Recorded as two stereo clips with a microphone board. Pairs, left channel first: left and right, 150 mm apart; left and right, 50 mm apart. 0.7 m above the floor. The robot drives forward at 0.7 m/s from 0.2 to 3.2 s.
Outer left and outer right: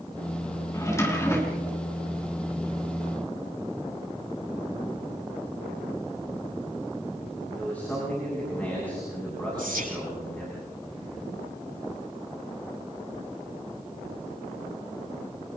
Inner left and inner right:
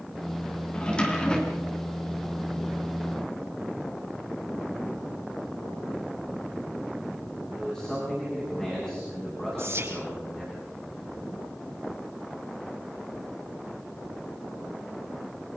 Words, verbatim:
There was something in the glance and the breath of Joe different.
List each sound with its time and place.
0.7 s a drawer: 20° left (ahead or behind), 3 m; by 1.8 s 15° left (ahead or behind), 4 m
7.6 s a man speaking: 10° left (ahead or behind), 7.5 m
9.6 s whispering: 60° right (ahead or behind), 7 m